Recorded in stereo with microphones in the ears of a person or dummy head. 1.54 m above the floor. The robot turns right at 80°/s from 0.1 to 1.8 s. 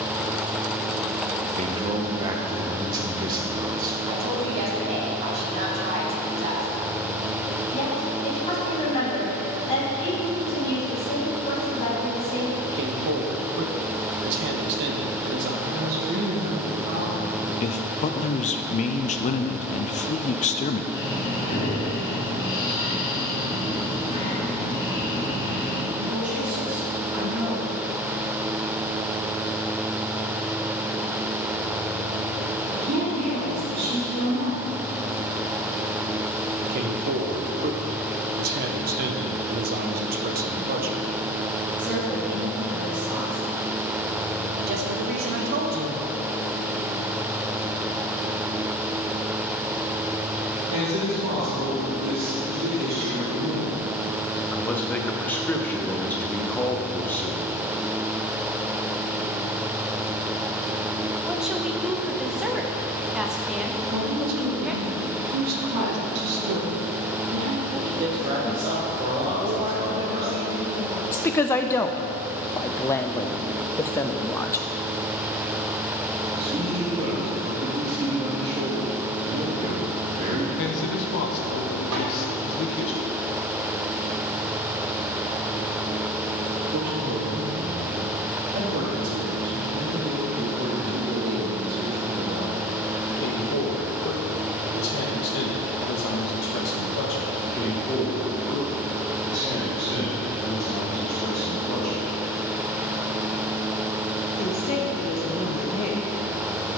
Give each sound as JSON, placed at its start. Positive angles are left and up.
{"t": 1.6, "sound": "a man speaking", "side_deg": -40, "distance_m": 1.1}
{"t": 4.1, "sound": "a woman speaking", "side_deg": -30, "distance_m": 2.0}
{"t": 7.7, "sound": "a woman speaking", "side_deg": 35, "distance_m": 2.5}
{"t": 12.7, "sound": "a man speaking", "side_deg": -65, "distance_m": 1.3}
{"t": 15.7, "sound": "a woman speaking", "side_deg": -50, "distance_m": 1.7}
{"t": 17.6, "sound": "a man speaking", "side_deg": 40, "distance_m": 0.5}
{"t": 20.9, "sound": "breathing", "side_deg": 55, "distance_m": 3.0}
{"t": 25.9, "sound": "a man speaking", "side_deg": -5, "distance_m": 3.0}
{"t": 32.7, "sound": "a woman speaking", "side_deg": -45, "distance_m": 3.5}
{"t": 36.6, "sound": "a man speaking", "side_deg": -45, "distance_m": 1.2}
{"t": 41.8, "sound": "a woman speaking", "side_deg": -5, "distance_m": 3.0}
{"t": 44.7, "sound": "a man speaking", "side_deg": -45, "distance_m": 1.3}
{"t": 50.7, "sound": "a man speaking", "side_deg": -65, "distance_m": 3.0}
{"t": 54.5, "sound": "a man speaking", "side_deg": 10, "distance_m": 0.9}
{"t": 61.2, "sound": "a woman speaking", "side_deg": -5, "distance_m": 0.9}
{"t": 63.9, "sound": "a woman speaking", "side_deg": -85, "distance_m": 1.7}
{"t": 67.7, "sound": "a man speaking", "side_deg": -30, "distance_m": 1.8}
{"t": 69.4, "sound": "a woman speaking", "side_deg": -25, "distance_m": 3.0}
{"t": 71.1, "sound": "a woman speaking", "side_deg": 10, "distance_m": 0.6}
{"t": 76.3, "sound": "a man speaking", "side_deg": -35, "distance_m": 3.0}
{"t": 80.6, "sound": "a man speaking", "side_deg": 65, "distance_m": 1.3}
{"t": 81.9, "sound": "a snare drum", "side_deg": -80, "distance_m": 3.0}
{"t": 86.6, "sound": "a man speaking", "side_deg": -55, "distance_m": 2.5}
{"t": 93.1, "sound": "a man speaking", "side_deg": 65, "distance_m": 1.5}
{"t": 97.4, "sound": "a man speaking", "side_deg": 15, "distance_m": 1.9}
{"t": 104.4, "sound": "a woman speaking", "side_deg": 35, "distance_m": 1.1}